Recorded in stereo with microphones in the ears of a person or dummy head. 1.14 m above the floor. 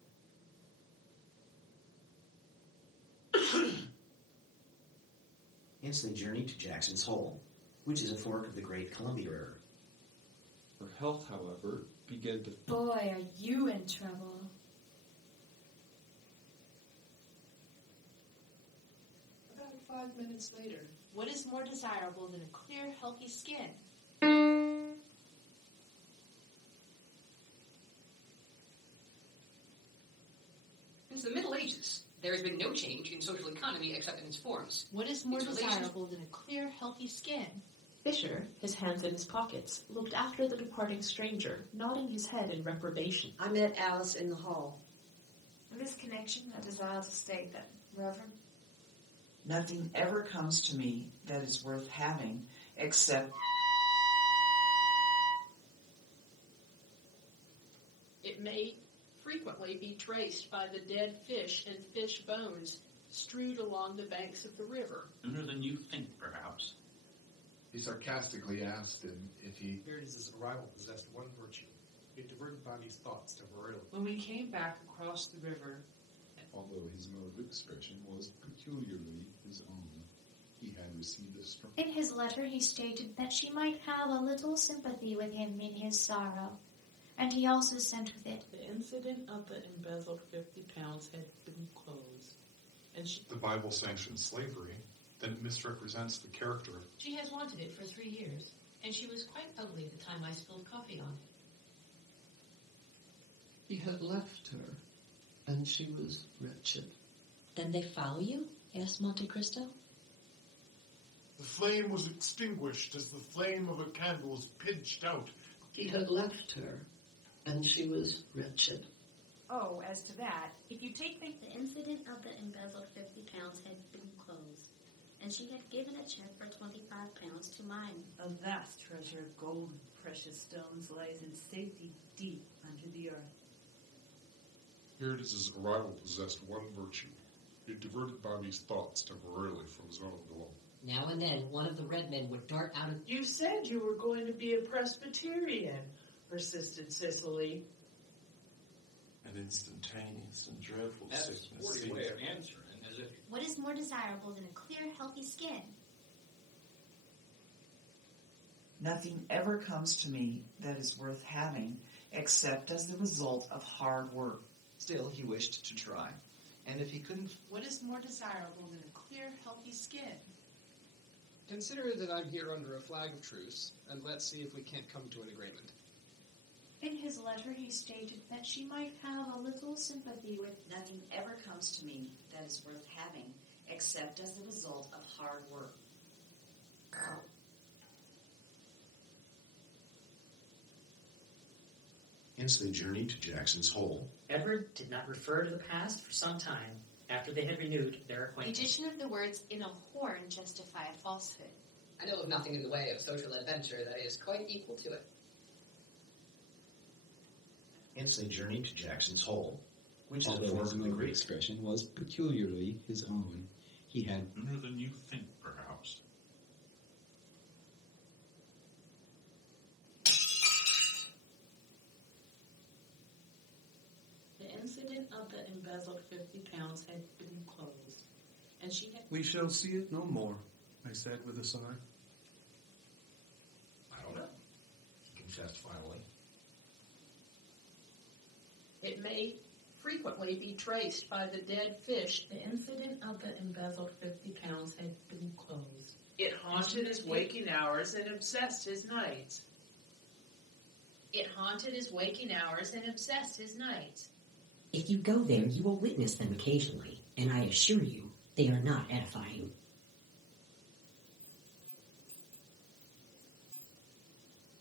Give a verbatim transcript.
Hence they journeyed to Jackson's Hole, which is a fork of the Great Columbia River. Her health, however, began to... Boy, are you in trouble. About five minutes later. What is more desirable than a clear, healthy skin? Since the Middle Ages, there has been no change in social economy except in its forms. What is more its desirable relation... than a clear, healthy skin? Fisher, his hands in his pockets, looked after the departing stranger, nodding his head in reprobation. I met Alice in the hall. In this connection, I desire to state that, Reverend, nothing ever comes to me that is worth having except... It may frequently be traced by the dead fish and fish bones strewed along the banks of the river. Sooner than you think, perhaps. He sarcastically asked him if he... Feared his arrival possessed one virtue. It diverted Bobby's thoughts temporarily. When we came back across the river... Although his mode of expression was peculiarly his own, he had received a strong... In his letter he stated that she might have a little sympathy with him in his sorrow. And he also sent with it... The incident of the embezzled fifty pounds had been closed. And she... The Bible sanctions slavery... then misrepresents the character of... She has wanted it for three years, and she was quite ugly the time I spilled coffee on it. He had left her, and she was wretched. Then they follow you? Asked Monte Cristo. The flame was extinguished as the flame of a candle is pinched out. He had left her, and she was wretched. Oh, as to that, if you take back the incident of the embezzled fifty pounds had been closed, and she had given a check for twenty-five pounds to mine. A vast treasure of gold and precious stones lies in safety deep under the earth. Here it is his arrival possessed one virtue. It diverted Bobby's thoughts temporarily from his own below. Now and then, one of the red men would dart out of... You said you were going to be a Presbyterian, persisted Cicely. An instantaneous and dreadful That's sickness. That's a sporty way of answering, as if... What is more desirable than a clear, healthy skin? Nothing ever comes to me that is worth having, except as the result of hard work. Still, he wished to try. And if he couldn't... What is more desirable than a clear, healthy skin? Consider that I'm here under a flag of truce, and let's see if we can't come to an agreement. In his letter, he stated that she might have a little sympathy with... Nothing ever comes to me that is worth having, except as the result of hard work. Hence they journeyed to Jackson's Hole. Edward did not refer to the past for some time after they had renewed their acquaintance. The addition of the words in a horn justify a falsehood. I know of nothing in the way of social adventure that is quite equal to it. Hence they journeyed to Jackson's Hole, which although is his mode of expression was peculiarly his own. He had more than you think, perhaps. The incident of the embezzled fifty pounds had been closed, and she had... We shall see it no more, I said with a sigh. I don't know, he confessed finally. It may frequently be traced by the dead fish. The incident of the embezzled fifty pounds had been closed. It haunted his waking hours and obsessed his nights. It haunted his waking hours and obsessed his nights. If you go there, you will witness them occasionally, and I assure you, they are not edifying.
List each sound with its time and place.
3.3 s a cough: 30° left (ahead or behind), 0.8 m
5.8 s a man speaking: 45° left (ahead or behind), 0.8 m
10.8 s a man speaking: 30° right (ahead or behind), 0.5 m
12.7 s a woman speaking: 55° left (ahead or behind), 1.0 m
19.5 s a woman speaking: 55° left (ahead or behind), 1.3 m
21.1 s a woman speaking: 30° left (ahead or behind), 0.7 m
24.2 s a piano: 5° right (ahead or behind), 0.6 m
31.1 s a man speaking: 5° right (ahead or behind), 1.3 m
34.9 s a woman speaking: 25° left (ahead or behind), 0.6 m
38.0 s a woman speaking: 20° left (ahead or behind), 0.6 m
43.4 s a woman speaking: 50° right (ahead or behind), 0.9 m
45.7 s a woman speaking: 60° left (ahead or behind), 0.9 m
49.4 s a woman speaking: 35° right (ahead or behind), 1.1 m
53.3 s a trumpet: 25° right (ahead or behind), 1.6 m
58.2 s a woman speaking: 65° left (ahead or behind), 0.8 m
65.2 s a man speaking: 10° right (ahead or behind), 1.2 m
67.7 s a man speaking: 10° left (ahead or behind), 1.3 m
69.8 s a man speaking: 35° left (ahead or behind), 0.7 m
73.9 s a woman speaking: 35° right (ahead or behind), 0.7 m
76.5 s a man speaking: 20° left (ahead or behind), 0.9 m
81.8 s a woman speaking: 60° left (ahead or behind), 0.7 m
88.5 s a woman speaking: 35° right (ahead or behind), 0.7 m
93.3 s a man speaking: 20° right (ahead or behind), 1.1 m
97.0 s a woman speaking: 40° left (ahead or behind), 1.6 m
103.7 s a woman speaking: 65° right (ahead or behind), 0.5 m
107.6 s a woman speaking: 30° left (ahead or behind), 0.6 m
111.4 s a man speaking: 80° left, 1.0 m
115.7 s a woman speaking: 40° left (ahead or behind), 1.2 m
119.5 s a woman speaking: 10° right (ahead or behind), 0.5 m
121.4 s a woman speaking: 60° left (ahead or behind), 0.8 m
128.2 s a woman speaking: 40° right (ahead or behind), 0.6 m
135.0 s a man speaking: 30° right (ahead or behind), 0.6 m
140.8 s a man speaking: 65° left (ahead or behind), 1.2 m
143.1 s a woman speaking: 40° left (ahead or behind), 1.6 m
149.2 s a man speaking: 55° left (ahead or behind), 1.1 m
151.1 s a man speaking: 40° left (ahead or behind), 1.0 m
153.3 s a woman speaking: 60° right (ahead or behind), 0.8 m
158.8 s a woman speaking: 45° right (ahead or behind), 1.1 m
164.8 s a man speaking: 65° right (ahead or behind), 0.7 m
167.5 s a woman speaking: 55° right (ahead or behind), 0.8 m
171.5 s a man speaking: 20° left (ahead or behind), 0.6 m
176.8 s a woman speaking: 40° left (ahead or behind), 0.8 m
180.7 s a woman speaking: 45° right (ahead or behind), 1.3 m
186.9 s a clink: 65° right (ahead or behind), 0.9 m
192.4 s a man speaking: 65° left (ahead or behind), 1.0 m
194.3 s a man speaking: 40° right (ahead or behind), 0.9 m
198.4 s a woman speaking: 45° left (ahead or behind), 1.2 m
202.0 s a man speaking: 50° left (ahead or behind), 1.5 m
207.9 s a man speaking: 10° right (ahead or behind), 1.2 m
210.2 s a man speaking: 35° left (ahead or behind), 0.5 m
214.3 s a man speaking: 35° left (ahead or behind), 1.5 m
220.1 s dishes clattering: 65° left (ahead or behind), 1.2 m
224.4 s a woman speaking: 35° right (ahead or behind), 1.0 m
229.1 s a man speaking: 45° right (ahead or behind), 0.6 m
233.9 s a man speaking: 45° left (ahead or behind), 1.5 m
238.8 s a woman speaking: 20° left (ahead or behind), 0.9 m
242.3 s a woman speaking: 35° right (ahead or behind), 1.5 m
246.2 s a woman speaking: 50° left (ahead or behind), 1.0 m
251.1 s a woman speaking: 45° right (ahead or behind), 1.3 m
254.7 s a woman speaking: 60° right (ahead or behind), 0.5 m
260.8 s a bell: 15° left (ahead or behind), 0.8 m